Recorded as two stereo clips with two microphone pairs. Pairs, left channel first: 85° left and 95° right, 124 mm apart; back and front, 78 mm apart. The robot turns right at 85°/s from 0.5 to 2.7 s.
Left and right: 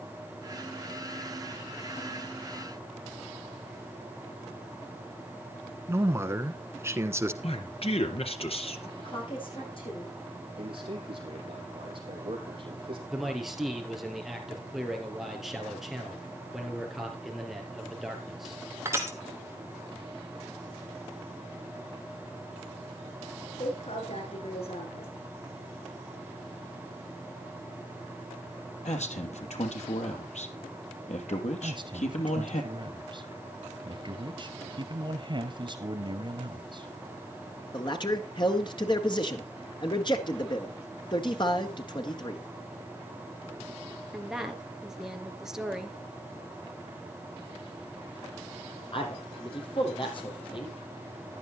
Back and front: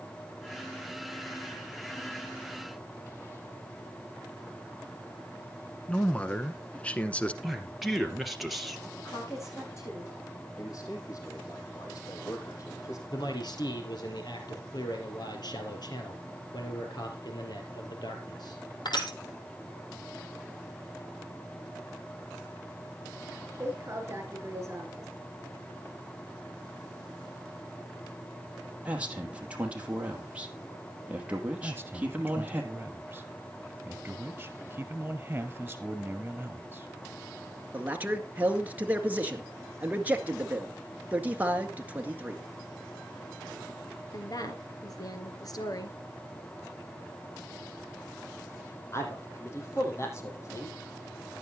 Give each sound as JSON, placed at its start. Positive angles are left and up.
{"t": 5.9, "sound": "a man speaking", "azimuth_deg": -130, "distance_m": 1.1}
{"t": 7.4, "sound": "a man speaking", "azimuth_deg": 90, "distance_m": 2.5}
{"t": 9.0, "sound": "a woman speaking", "azimuth_deg": 130, "distance_m": 8.5}
{"t": 10.6, "sound": "a man speaking", "azimuth_deg": -140, "distance_m": 5.0}
{"t": 13.1, "sound": "a man speaking", "azimuth_deg": 175, "distance_m": 3.0}
{"t": 18.9, "sound": "crushing", "azimuth_deg": -165, "distance_m": 2.0}
{"t": 23.6, "sound": "a woman speaking", "azimuth_deg": 55, "distance_m": 7.5}
{"t": 28.9, "sound": "a man speaking", "azimuth_deg": 70, "distance_m": 3.5}
{"t": 31.6, "sound": "a man speaking", "azimuth_deg": -65, "distance_m": 1.7}
{"t": 37.7, "sound": "a man speaking", "azimuth_deg": 60, "distance_m": 2.0}
{"t": 44.1, "sound": "a woman speaking", "azimuth_deg": 180, "distance_m": 2.0}
{"t": 48.9, "sound": "a man speaking", "azimuth_deg": 130, "distance_m": 4.5}